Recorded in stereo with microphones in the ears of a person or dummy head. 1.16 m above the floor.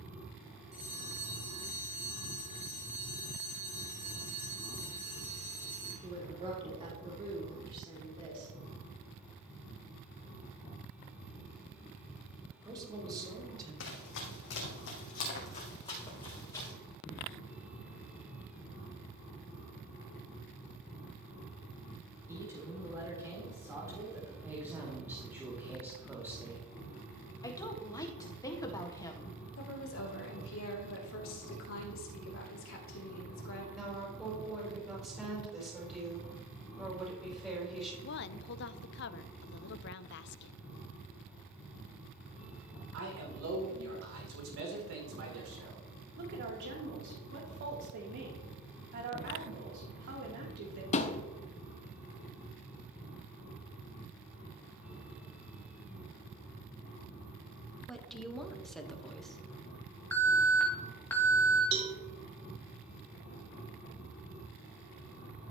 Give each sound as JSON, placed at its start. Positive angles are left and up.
{"t": 0.7, "sound": "a bell", "side_deg": -35, "distance_m": 3.0}
{"t": 6.0, "sound": "a woman speaking", "side_deg": -25, "distance_m": 2.5}
{"t": 12.5, "sound": "a man speaking", "side_deg": -20, "distance_m": 4.0}
{"t": 13.8, "sound": "running footsteps", "side_deg": 70, "distance_m": 3.0}
{"t": 22.3, "sound": "a man speaking", "side_deg": -15, "distance_m": 3.5}
{"t": 24.4, "sound": "a woman speaking", "side_deg": -10, "distance_m": 2.5}
{"t": 27.4, "sound": "a woman speaking", "side_deg": 20, "distance_m": 1.6}
{"t": 29.6, "sound": "a woman speaking", "side_deg": 75, "distance_m": 2.5}
{"t": 33.8, "sound": "a woman speaking", "side_deg": -10, "distance_m": 4.5}
{"t": 38.0, "sound": "a woman speaking", "side_deg": 60, "distance_m": 0.5}
{"t": 42.9, "sound": "a man speaking", "side_deg": -75, "distance_m": 3.0}
{"t": 46.2, "sound": "a woman speaking", "side_deg": -60, "distance_m": 3.0}
{"t": 50.9, "sound": "a thud", "side_deg": 40, "distance_m": 0.8}
{"t": 57.9, "sound": "a woman speaking", "side_deg": 5, "distance_m": 1.2}
{"t": 60.1, "sound": "an alarm", "side_deg": 10, "distance_m": 1.8}
{"t": 61.7, "sound": "a cowbell", "side_deg": -30, "distance_m": 2.0}